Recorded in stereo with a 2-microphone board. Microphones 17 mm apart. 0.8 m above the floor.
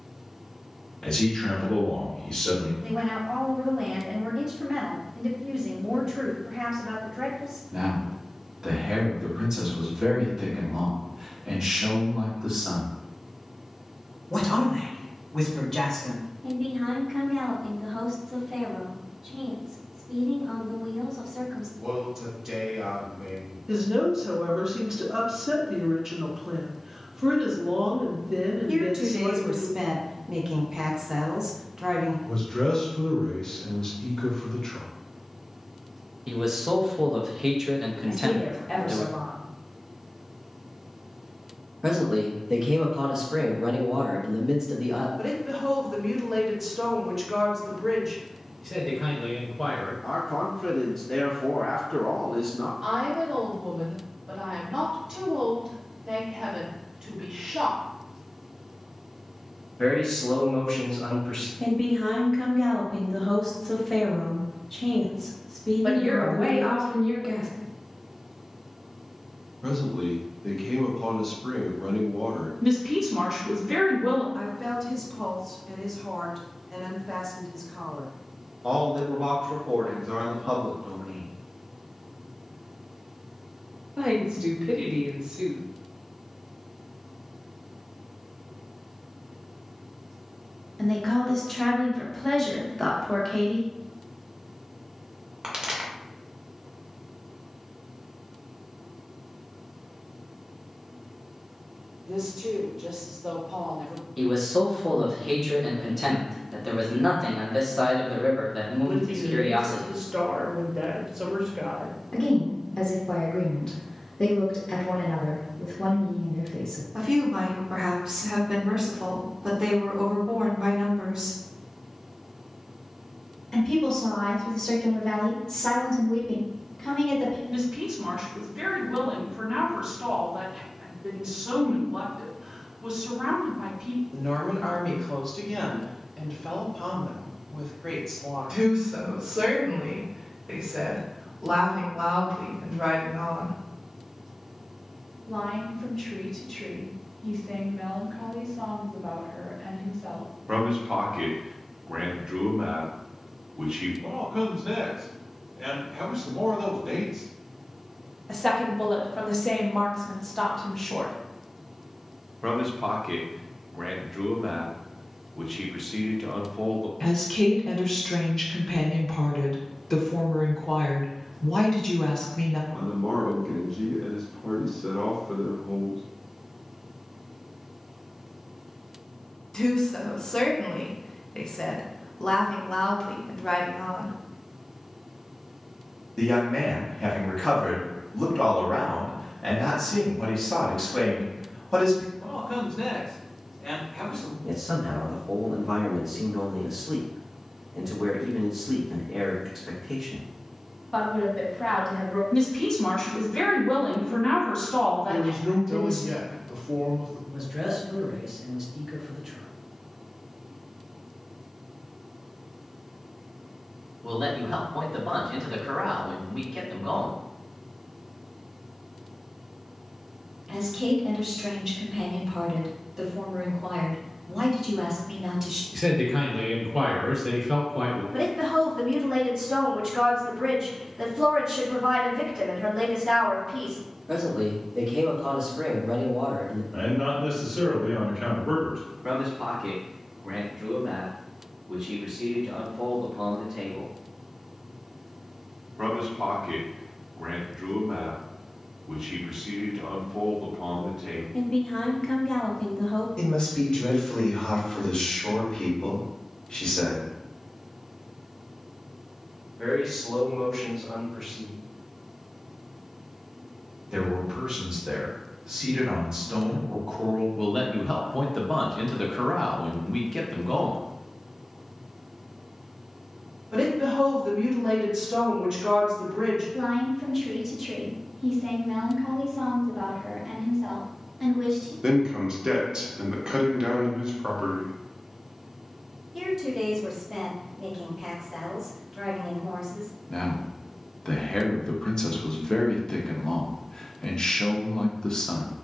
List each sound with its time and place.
1.0 s a man speaking: 45° left (ahead or behind), 1.0 m
2.8 s a woman speaking: 35° right (ahead or behind), 1.3 m
7.7 s a man speaking: 40° right (ahead or behind), 1.4 m
14.3 s a man speaking: 25° left (ahead or behind), 1.2 m
16.4 s a woman speaking: 30° right (ahead or behind), 1.4 m
21.8 s a man speaking: 15° right (ahead or behind), 1.6 m
23.7 s a woman speaking: 40° right (ahead or behind), 0.6 m
28.7 s a woman speaking: 30° right (ahead or behind), 0.7 m
32.2 s a man speaking: 35° left (ahead or behind), 0.7 m
36.3 s a man speaking: 20° right (ahead or behind), 0.5 m
38.0 s a woman speaking: 55° left (ahead or behind), 1.1 m
41.8 s a man speaking: 25° right (ahead or behind), 0.7 m
45.2 s a woman speaking: 10° right (ahead or behind), 0.7 m
48.6 s a man speaking: 5° left (ahead or behind), 0.7 m
50.0 s a man speaking: 35° left (ahead or behind), 0.9 m
52.8 s a woman speaking: 50° right (ahead or behind), 2.0 m
59.8 s a man speaking: 45° left (ahead or behind), 1.4 m
61.6 s a woman speaking: 10° left (ahead or behind), 0.8 m
65.8 s a woman speaking: 20° right (ahead or behind), 0.7 m
69.6 s a man speaking: 15° left (ahead or behind), 0.6 m
72.6 s a woman speaking: 5° right (ahead or behind), 0.9 m
74.3 s a woman speaking: 10° left (ahead or behind), 0.7 m
78.6 s a man speaking: 40° right (ahead or behind), 0.6 m
84.0 s a woman speaking: 55° right (ahead or behind), 0.8 m
90.8 s a woman speaking: 20° left (ahead or behind), 0.6 m
95.4 s a pop: 50° right (ahead or behind), 0.6 m
102.1 s a woman speaking: 35° right (ahead or behind), 0.8 m
104.2 s a man speaking: centre (ahead or behind), 1.1 m
108.8 s a man speaking: 30° right (ahead or behind), 0.8 m
112.1 s a woman speaking: 50° left (ahead or behind), 0.6 m
116.9 s a woman speaking: 45° right (ahead or behind), 0.8 m
123.5 s a woman speaking: 40° left (ahead or behind), 1.0 m
127.5 s a woman speaking: 40° right (ahead or behind), 1.2 m
134.1 s a woman speaking: 20° left (ahead or behind), 1.0 m
138.5 s a woman speaking: 45° right (ahead or behind), 1.5 m
145.3 s a woman speaking: 15° left (ahead or behind), 1.3 m
150.5 s a man speaking: 50° right (ahead or behind), 0.8 m
154.0 s a man speaking: 25° right (ahead or behind), 1.1 m
158.3 s a woman speaking: 15° left (ahead or behind), 0.8 m
162.4 s a man speaking: centre (ahead or behind), 0.5 m
167.0 s a woman speaking: 30° left (ahead or behind), 0.6 m
172.7 s a man speaking: 30° left (ahead or behind), 0.9 m
179.5 s a woman speaking: 50° left (ahead or behind), 0.6 m
186.2 s a man speaking: 20° left (ahead or behind), 1.3 m
192.2 s a man speaking: 45° left (ahead or behind), 1.1 m
194.4 s a man speaking: 5° right (ahead or behind), 0.9 m
200.9 s a woman speaking: 15° left (ahead or behind), 0.9 m
202.3 s a woman speaking: 50° left (ahead or behind), 1.2 m
205.0 s a man speaking: 15° right (ahead or behind), 1.7 m
207.3 s a man speaking: 30° right (ahead or behind), 1.1 m
214.0 s a man speaking: 5° right (ahead or behind), 1.8 m
220.5 s a woman speaking: 25° right (ahead or behind), 1.0 m
225.7 s a man speaking: centre (ahead or behind), 0.7 m
228.1 s a woman speaking: 50° right (ahead or behind), 1.7 m
234.1 s a man speaking: 45° right (ahead or behind), 1.5 m
236.7 s a man speaking: 10° right (ahead or behind), 1.9 m
239.0 s a man speaking: 45° right (ahead or behind), 1.4 m
245.8 s a man speaking: 35° right (ahead or behind), 0.7 m
251.3 s a woman speaking: 45° left (ahead or behind), 0.6 m
253.2 s a man speaking: 65° left (ahead or behind), 1.0 m
259.6 s a man speaking: 10° left (ahead or behind), 1.3 m
263.9 s a man speaking: 50° right (ahead or behind), 0.9 m
267.4 s a man speaking: 15° left (ahead or behind), 0.5 m
273.5 s a woman speaking: 45° right (ahead or behind), 1.7 m
276.5 s a woman speaking: 5° right (ahead or behind), 1.1 m
281.8 s a man speaking: 50° right (ahead or behind), 0.7 m
286.1 s a woman speaking: 15° right (ahead or behind), 1.1 m
290.1 s a man speaking: 50° left (ahead or behind), 0.5 m